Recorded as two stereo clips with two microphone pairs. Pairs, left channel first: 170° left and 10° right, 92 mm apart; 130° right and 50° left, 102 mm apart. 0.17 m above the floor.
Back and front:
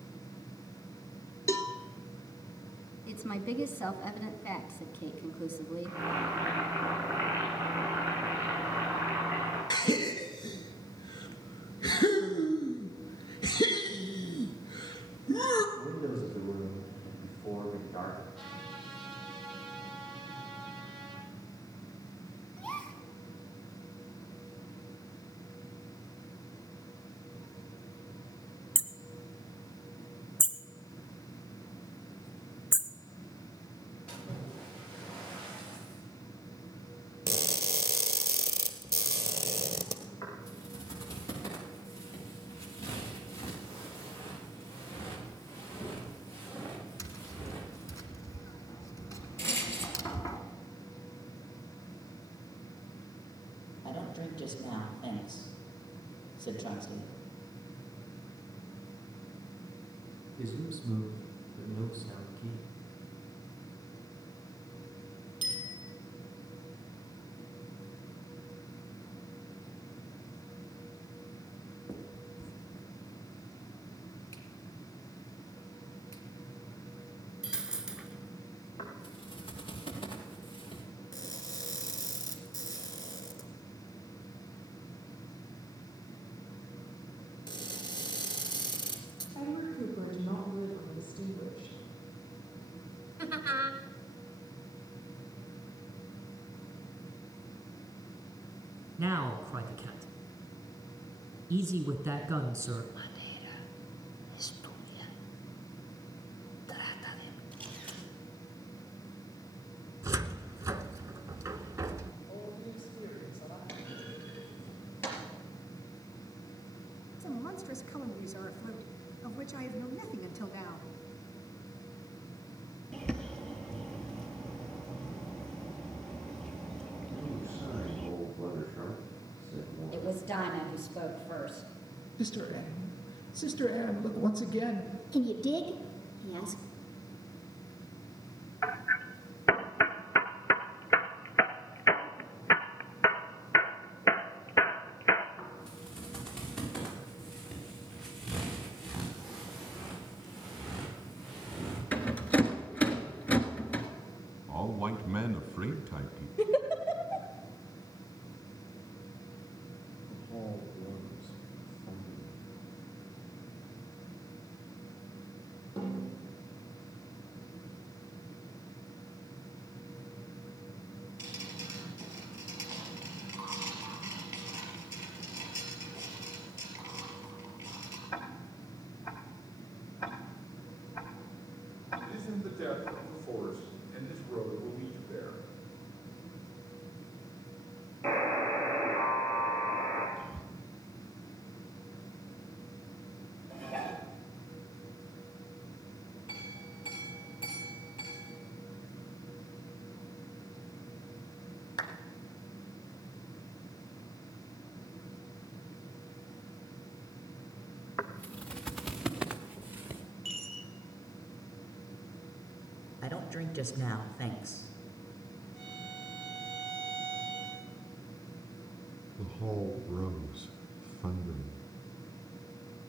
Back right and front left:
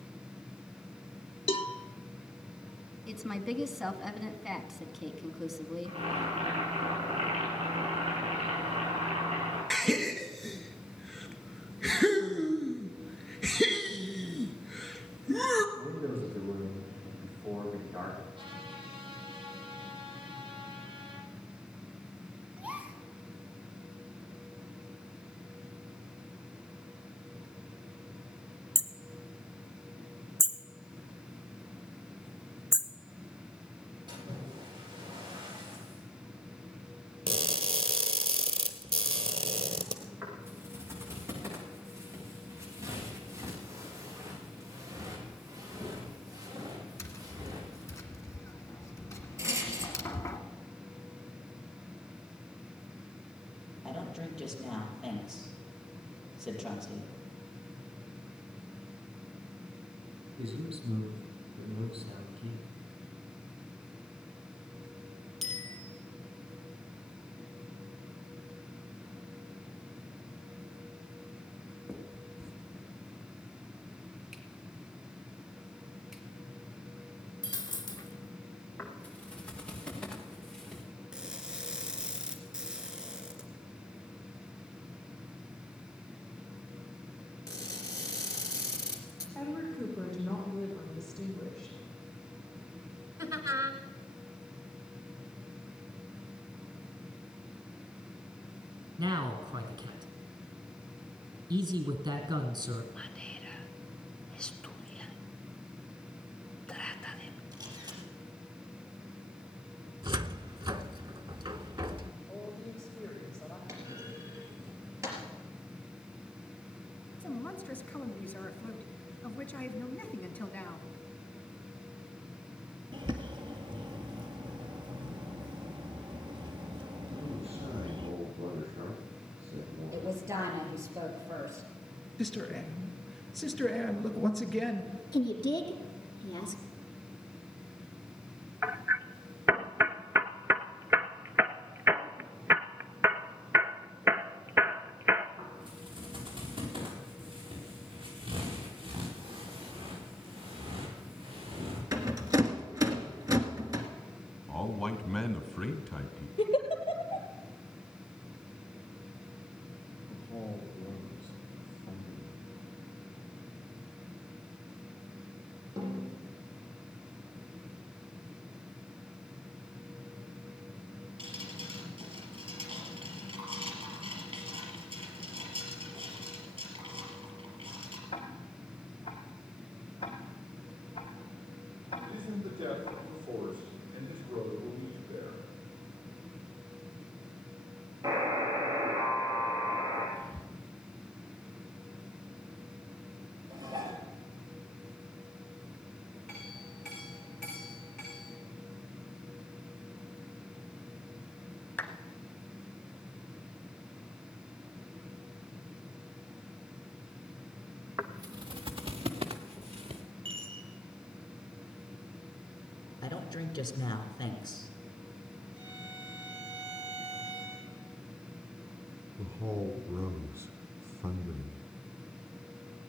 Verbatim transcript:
It's my biggest self-evident fact, said Kate conclusively. Windows of the room before the dark. Drink just now, thanks, said Trotsky. His room smooth, but no sound came. Edward Cooper did not live undistinguished. Now, cried the cat. Easy with that gun, sir. Manera estúpida. Trata de... All the experience that I have. Some monstrous calumnies are afloat, of which I have known nothing until now. It was Dinah who spoke first. Sister Anne, Sister Anne, look once again. Can you dig? He asked. All white men afraid typey. All words thunder. It is in the depth of the forest, and this road will lead you there. I don't drink just now, thanks. The hall rose, thundering.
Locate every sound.
1.5 s a cowbell: 140° right, 1.0 m
3.1 s a woman speaking: 135° left, 1.1 m
5.8 s boiling: 55° left, 9 m
9.7 s a gasp: 145° left, 1.5 m
15.8 s a man speaking: 120° left, 8 m
18.4 s a trumpet: 80° left, 7.5 m
22.6 s a gasp: 110° left, 1.7 m
28.8 s hammering: 105° left, 0.6 m
34.1 s a splash: 90° left, 9.5 m
37.3 s crushing: 45° left, 1.3 m
40.2 s footsteps: 120° left, 7.5 m; by 48.0 s 105° left, 11 m
47.0 s tapping: 165° right, 1.4 m
49.4 s a rattle: 110° left, 3 m
53.8 s a man speaking: 135° left, 5 m
60.4 s a man speaking: 55° left, 5 m
65.4 s a bicycle bell: 145° left, 3.5 m
71.9 s a finger snap: 135° left, 1.9 m
77.4 s a dropped coin: 90° right, 0.6 m
78.8 s footsteps: 160° left, 5 m; by 80.8 s 145° left, 5.5 m
81.1 s crushing: 135° left, 2.5 m
87.5 s crushing: 175° right, 3.5 m
89.3 s a woman speaking: 150° left, 6 m
93.2 s laughter: 40° left, 1.6 m
99.0 s a man speaking: 35° left, 1.9 m
102.9 s whispering: 155° left, 1.5 m
107.5 s a camera shutter: 95° left, 3.5 m
110.0 s a cupboard door: 30° left, 0.7 m
112.3 s a man speaking: 155° left, 9 m
113.7 s a clunk: 110° left, 3.5 m
117.2 s a man speaking: 175° left, 1.5 m
122.9 s a bird: 90° left, 1.1 m
127.1 s a man speaking: 50° left, 9.5 m
129.9 s a woman speaking: 110° left, 4 m
132.2 s a man speaking: 145° left, 2.5 m
135.1 s a woman speaking: 160° right, 2.5 m
138.6 s hammering: 120° left, 0.5 m
145.4 s footsteps: 90° left, 7 m; by 151.8 s 80° left, 11.5 m
151.9 s a rattle: 100° left, 1.4 m
154.5 s a man speaking: 55° right, 1.2 m
156.4 s a giggle: 130° right, 2.5 m
160.1 s a man speaking: 170° left, 4 m
165.8 s a snare drum: 105° left, 6.5 m
171.2 s dripping: 50° left, 3.5 m
178.1 s ticking: 135° right, 3 m
182.1 s a man speaking: 85° left, 9 m
188.0 s a buzzer: 105° left, 4 m
190.2 s whispering: 130° right, 1.6 m
193.5 s dishes clattering: 95° left, 2.5 m
196.3 s a clink: 150° left, 8.5 m
201.8 s a clap: 165° left, 1.4 m
208.0 s footsteps: 110° left, 1.2 m; by 210.0 s 55° left, 2.0 m
210.2 s a chime: 80° left, 1.7 m
213.0 s a man speaking: 140° right, 2 m
215.5 s a violin: 90° left, 8.5 m
219.2 s a man speaking: 45° left, 1.1 m